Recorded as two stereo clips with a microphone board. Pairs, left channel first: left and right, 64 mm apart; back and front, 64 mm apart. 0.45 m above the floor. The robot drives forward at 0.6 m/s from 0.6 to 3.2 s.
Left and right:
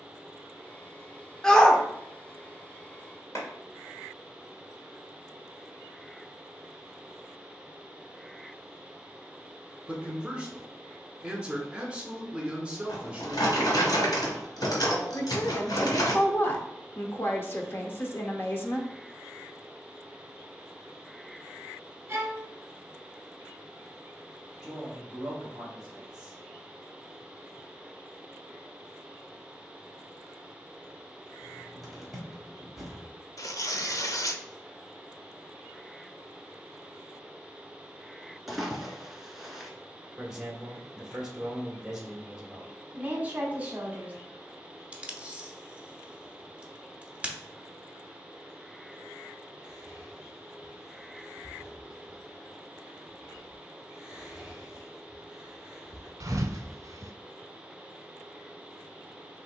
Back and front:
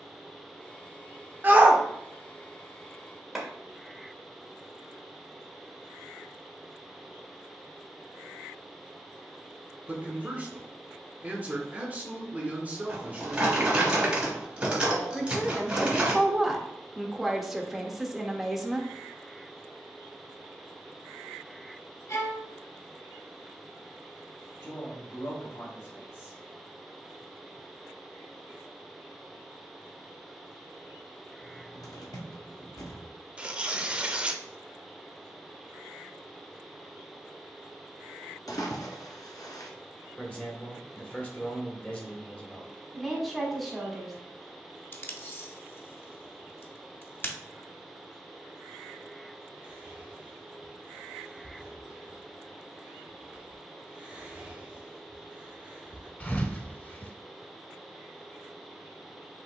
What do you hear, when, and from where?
1.4 s a shout: 20° left, 0.8 m; by 1.8 s 35° left, 0.7 m
3.4 s a clap: 90° left, 1.5 m
9.9 s a man speaking: 35° right, 1.4 m
12.9 s a drawer: 75° left, 2.0 m
15.1 s a woman speaking: 85° left, 0.8 m
22.1 s a violin: 150° right, 1.4 m
24.6 s a man speaking: 165° right, 2.5 m
31.4 s a cupboard door: straight behind, 1.6 m
33.4 s tearing paper: 70° left, 0.6 m
38.5 s a splash: straight behind, 1.1 m
40.2 s a man speaking: 150° right, 1.1 m
42.9 s a woman speaking: 90° right, 1.3 m
44.9 s tape being pulled: 150° right, 0.7 m
49.6 s whispering: 40° right, 1.3 m
56.2 s a thud: 120° right, 0.7 m